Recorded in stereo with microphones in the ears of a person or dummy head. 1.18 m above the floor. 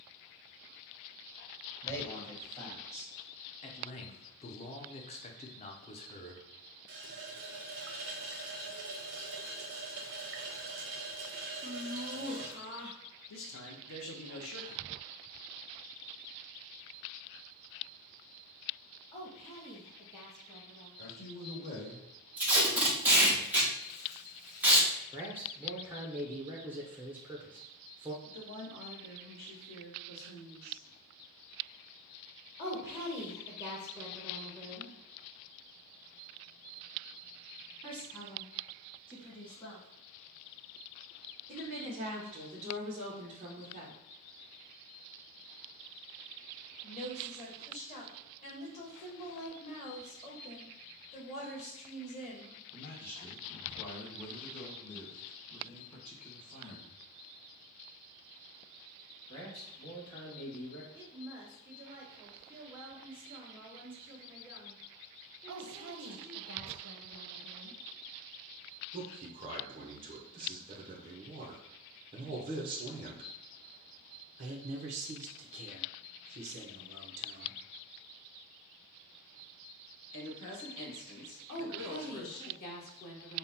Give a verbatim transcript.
They wanted facts. At length, the long-expected knock was heard. This time, there shall be no shirking. Oh, Patty, the gas driver. After you went away. Perhaps more time may be requisite for this purpose. For the one auditor whom she feared was her niece. Oh, Patty, the gas driver on the way. First column, to produce wealth. In a minute after, the door was opened from without. Noses are pushed up, and little thimble-like mouths open. The water streams in. The magistrate inquired whether the dog lived with any particular fire. Perhaps more time may be requisite. It must be delightful to feel well and strong while one's children are young. Oh, Patty, the gas driver on the way. Look, he cried, pointing to it. This is evidently water. And all this land. I have never ceased to care, she said in a low tone. In the present instance, oh, the girls were...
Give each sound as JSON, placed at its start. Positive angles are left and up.
{"t": 1.8, "sound": "a man speaking", "side_deg": 15, "distance_m": 1.2}
{"t": 3.6, "sound": "a man speaking", "side_deg": 35, "distance_m": 0.6}
{"t": 6.9, "sound": "a running tap", "side_deg": -55, "distance_m": 0.6}
{"t": 11.6, "sound": "laughter", "side_deg": -25, "distance_m": 0.7}
{"t": 13.3, "sound": "a man speaking", "side_deg": 75, "distance_m": 0.7}
{"t": 19.1, "sound": "a woman speaking", "side_deg": 35, "distance_m": 1.4}
{"t": 21.0, "sound": "a man speaking", "side_deg": 50, "distance_m": 1.8}
{"t": 22.4, "sound": "tape being pulled", "side_deg": -10, "distance_m": 1.0}
{"t": 25.1, "sound": "a man speaking", "side_deg": -5, "distance_m": 0.5}
{"t": 28.2, "sound": "a woman speaking", "side_deg": 85, "distance_m": 1.2}
{"t": 32.6, "sound": "a woman speaking", "side_deg": 30, "distance_m": 0.8}
{"t": 37.8, "sound": "a woman speaking", "side_deg": 25, "distance_m": 1.4}
{"t": 41.5, "sound": "a woman speaking", "side_deg": -30, "distance_m": 1.0}
{"t": 46.8, "sound": "a woman speaking", "side_deg": 35, "distance_m": 1.1}
{"t": 52.7, "sound": "a man speaking", "side_deg": 30, "distance_m": 1.6}
{"t": 59.3, "sound": "a man speaking", "side_deg": 40, "distance_m": 2.0}
{"t": 60.9, "sound": "a woman speaking", "side_deg": -10, "distance_m": 1.4}
{"t": 65.5, "sound": "a woman speaking", "side_deg": -70, "distance_m": 0.8}
{"t": 68.9, "sound": "a man speaking", "side_deg": -25, "distance_m": 0.7}
{"t": 74.4, "sound": "a man speaking", "side_deg": -35, "distance_m": 0.7}
{"t": 80.1, "sound": "a woman speaking", "side_deg": 65, "distance_m": 1.5}
{"t": 81.5, "sound": "a woman speaking", "side_deg": 50, "distance_m": 1.0}